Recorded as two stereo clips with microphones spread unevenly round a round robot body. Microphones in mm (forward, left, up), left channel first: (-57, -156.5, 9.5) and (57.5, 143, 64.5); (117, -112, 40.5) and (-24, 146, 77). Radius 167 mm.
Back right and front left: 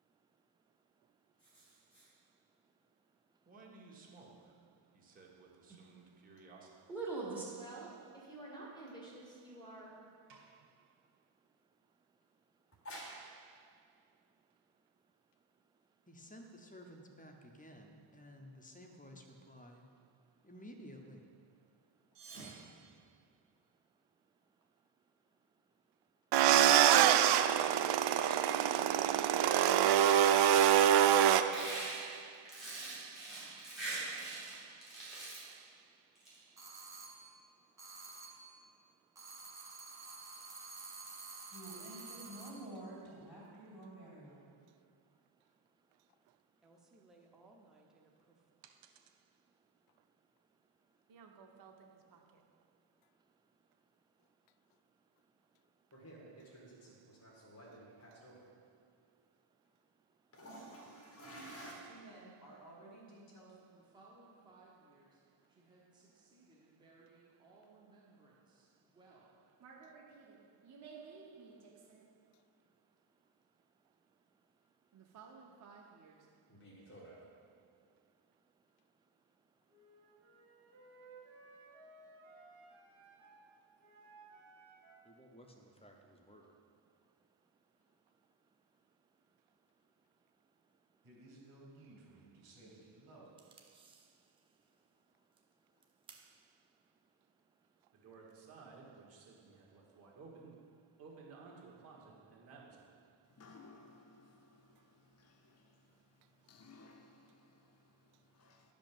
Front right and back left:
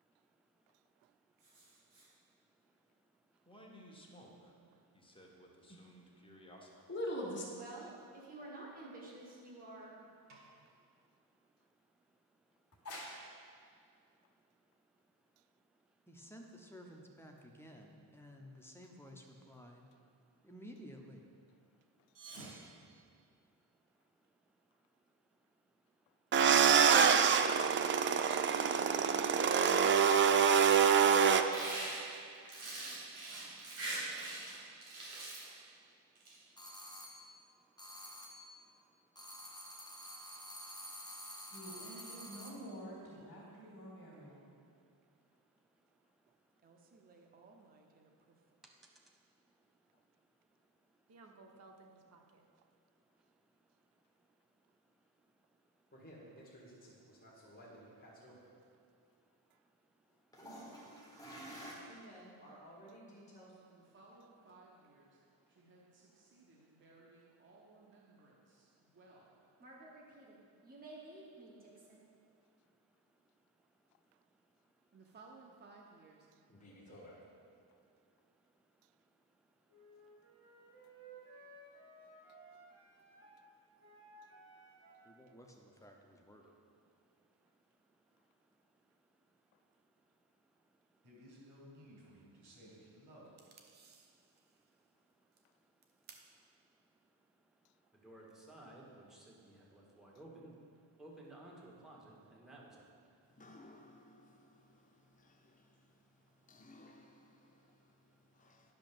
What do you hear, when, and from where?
1.4 s writing: 165° left, 4 m
3.5 s a man speaking: straight ahead, 1.5 m
5.7 s a woman speaking: 20° right, 1.4 m
7.5 s a woman speaking: straight behind, 2.0 m
10.3 s a snare drum: 95° left, 2.0 m
12.7 s a crack: 80° right, 1.6 m
16.1 s a woman speaking: 125° right, 0.7 m
22.1 s a thud: 100° left, 3.5 m
26.3 s a drill: 65° left, 0.6 m
31.5 s crushing: 160° left, 3 m
36.6 s a doorbell: 20° right, 1.1 m
41.5 s a woman speaking: 115° right, 3 m
46.6 s a woman speaking: 170° left, 0.8 m
48.6 s a dropped coin: 30° left, 0.7 m
51.1 s a woman speaking: 85° left, 1.1 m
55.9 s a man speaking: 110° right, 1.5 m
60.3 s a toilet flushing: 130° right, 1.5 m
61.8 s a woman speaking: 120° right, 2.5 m
63.7 s a woman speaking: 150° left, 1.2 m
69.6 s a woman speaking: 70° left, 1.6 m
74.9 s a woman speaking: 75° left, 0.8 m
76.5 s a man speaking: 105° right, 1.4 m
79.7 s a flute: 120° left, 2.5 m
85.0 s a man speaking: 110° right, 0.8 m
91.0 s a man speaking: 100° left, 3.5 m
93.4 s tape being pulled: 145° left, 1.0 m
97.9 s a man speaking: 25° left, 1.8 m
103.2 s dripping: 115° right, 0.6 m